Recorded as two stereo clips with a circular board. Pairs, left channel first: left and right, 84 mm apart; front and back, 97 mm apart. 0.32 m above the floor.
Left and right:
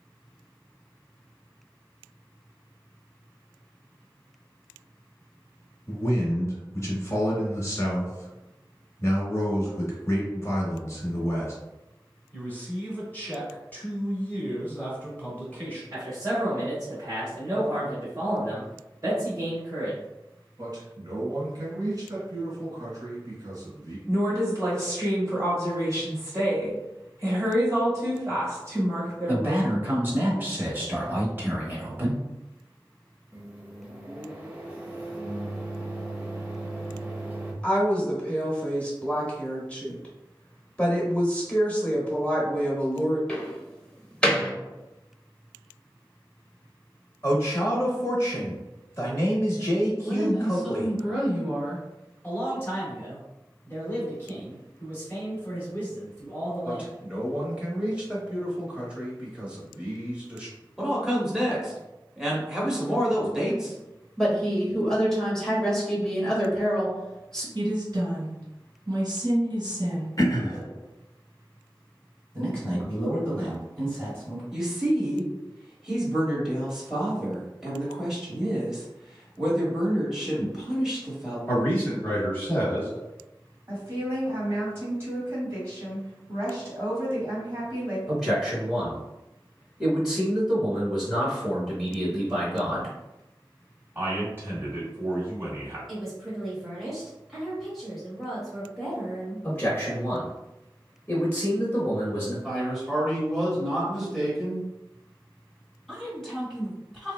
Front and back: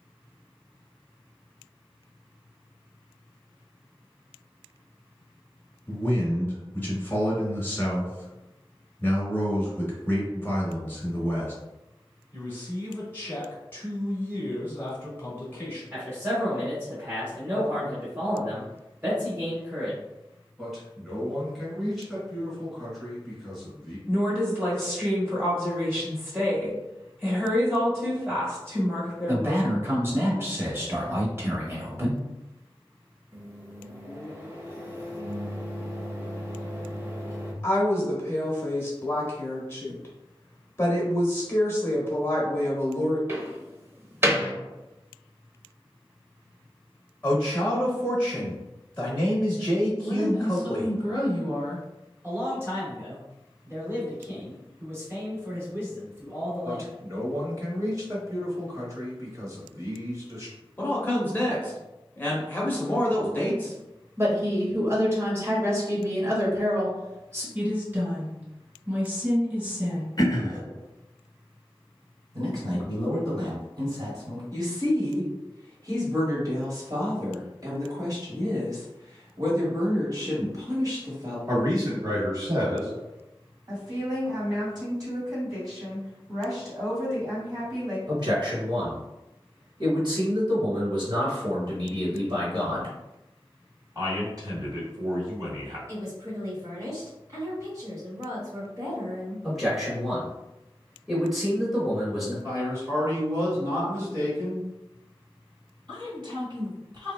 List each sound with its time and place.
5.9 s a man speaking: 60° left, 1.1 m
12.3 s a man speaking: 40° left, 1.3 m
15.9 s a man speaking: 125° right, 1.2 m
20.6 s a man speaking: 90° right, 1.3 m
24.1 s a woman speaking: 125° right, 1.6 m
29.3 s a man speaking: 135° right, 1.1 m
33.3 s a microwave: 140° right, 0.7 m
37.6 s a woman speaking: 30° left, 0.9 m
43.3 s a door slam: 150° left, 0.7 m
47.2 s a man speaking: 70° left, 1.0 m
50.0 s a woman speaking: 10° right, 1.3 m
52.2 s a man speaking: 135° left, 1.6 m
56.6 s a man speaking: 160° right, 1.0 m
60.8 s a man speaking: 20° right, 0.9 m
64.2 s a woman speaking: 165° left, 1.1 m
67.5 s a woman speaking: 115° right, 1.9 m
70.2 s throat clearing: 50° left, 0.7 m
72.3 s a man speaking: 145° right, 2.0 m
74.5 s a woman speaking: 170° right, 1.3 m
81.5 s a man speaking: 150° left, 1.3 m
83.7 s a woman speaking: 145° right, 1.9 m
88.1 s a man speaking: 175° right, 1.5 m
94.0 s a man speaking: 145° right, 1.6 m
95.9 s a woman speaking: straight behind, 1.3 m
99.4 s a man speaking: 95° left, 0.9 m
102.4 s a man speaking: straight behind, 1.4 m
105.9 s a woman speaking: straight behind, 1.7 m